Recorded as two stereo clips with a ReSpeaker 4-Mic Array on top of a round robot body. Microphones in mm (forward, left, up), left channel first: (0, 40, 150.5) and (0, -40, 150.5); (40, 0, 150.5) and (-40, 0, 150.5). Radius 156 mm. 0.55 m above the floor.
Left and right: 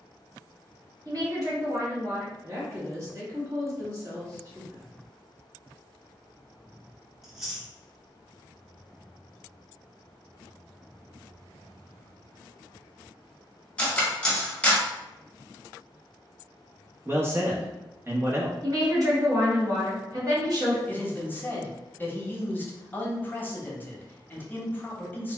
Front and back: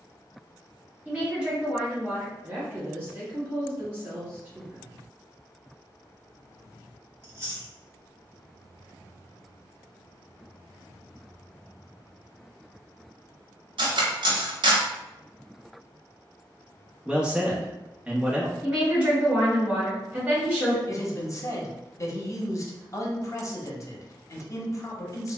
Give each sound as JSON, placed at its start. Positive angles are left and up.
{"t": 1.1, "sound": "a woman speaking", "azimuth_deg": -105, "distance_m": 1.7}
{"t": 2.4, "sound": "a woman speaking", "azimuth_deg": -125, "distance_m": 1.7}
{"t": 7.2, "sound": "chewing", "azimuth_deg": -175, "distance_m": 1.2}
{"t": 13.8, "sound": "cutlery clinking", "azimuth_deg": 170, "distance_m": 0.8}
{"t": 17.1, "sound": "a man speaking", "azimuth_deg": -115, "distance_m": 1.0}
{"t": 18.6, "sound": "a woman speaking", "azimuth_deg": -110, "distance_m": 1.8}
{"t": 20.9, "sound": "a man speaking", "azimuth_deg": 35, "distance_m": 0.9}